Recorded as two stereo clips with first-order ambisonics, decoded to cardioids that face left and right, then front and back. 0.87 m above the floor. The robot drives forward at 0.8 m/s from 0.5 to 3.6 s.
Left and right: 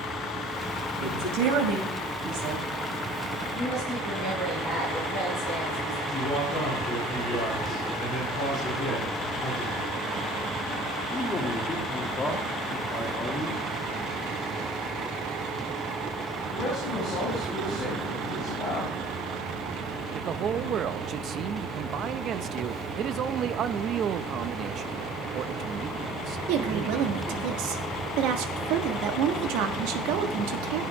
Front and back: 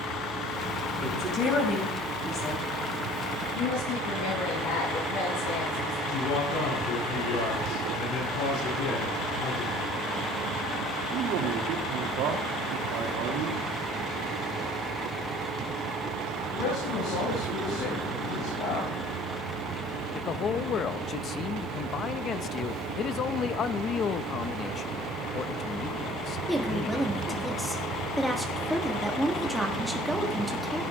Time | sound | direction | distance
1.0 | a woman speaking | 55° right | 6 m
3.5 | a woman speaking | 5° left | 7 m
6.1 | a man speaking | 10° left | 8 m
11.1 | a man speaking | 165° left | 2 m
16.5 | a man speaking | 35° left | 5.5 m
20.1 | a man speaking | 50° right | 0.6 m
26.5 | a woman speaking | 90° right | 1.5 m